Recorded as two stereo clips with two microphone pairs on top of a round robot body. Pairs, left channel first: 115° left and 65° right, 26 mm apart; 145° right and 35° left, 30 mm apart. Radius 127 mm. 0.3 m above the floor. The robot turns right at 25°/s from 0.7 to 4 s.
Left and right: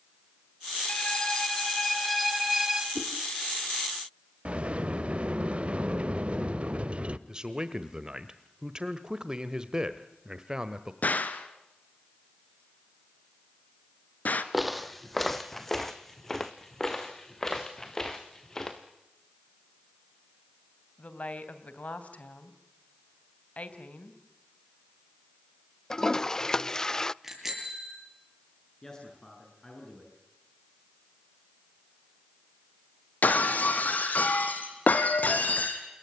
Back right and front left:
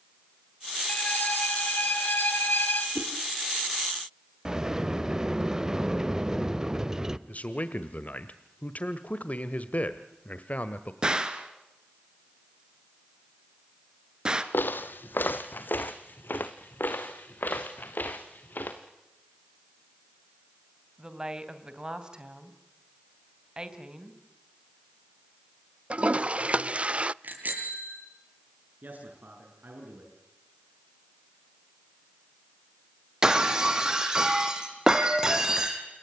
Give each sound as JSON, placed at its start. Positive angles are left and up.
{"t": 0.9, "sound": "a violin", "azimuth_deg": 170, "distance_m": 3.5}
{"t": 3.0, "sound": "a whoosh", "azimuth_deg": -75, "distance_m": 3.5}
{"t": 4.5, "sound": "a sliding door", "azimuth_deg": -35, "distance_m": 1.0}
{"t": 7.3, "sound": "a man speaking", "azimuth_deg": -120, "distance_m": 1.6}
{"t": 11.0, "sound": "a gunshot", "azimuth_deg": 95, "distance_m": 1.5}
{"t": 14.5, "sound": "footsteps", "azimuth_deg": -155, "distance_m": 1.0}
{"t": 21.0, "sound": "a woman speaking", "azimuth_deg": 90, "distance_m": 3.5}
{"t": 25.9, "sound": "a toilet flushing", "azimuth_deg": 45, "distance_m": 0.6}
{"t": 27.2, "sound": "a bicycle bell", "azimuth_deg": 10, "distance_m": 7.0}
{"t": 28.8, "sound": "a man speaking", "azimuth_deg": 45, "distance_m": 6.5}
{"t": 33.2, "sound": "breaking glass", "azimuth_deg": 100, "distance_m": 2.0}